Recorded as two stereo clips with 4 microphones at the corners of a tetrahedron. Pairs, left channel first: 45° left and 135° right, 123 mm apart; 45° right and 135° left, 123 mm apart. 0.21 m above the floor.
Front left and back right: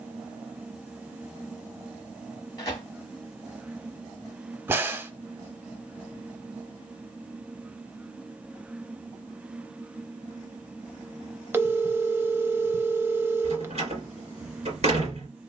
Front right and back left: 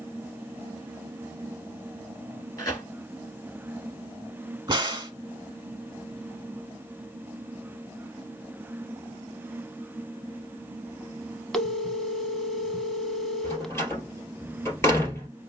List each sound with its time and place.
2.6 s tearing paper: straight ahead, 1.1 m
4.7 s a crack: 165° left, 0.6 m
11.5 s a phone ringing: 120° right, 0.5 m
13.4 s a door slam: 115° right, 2.5 m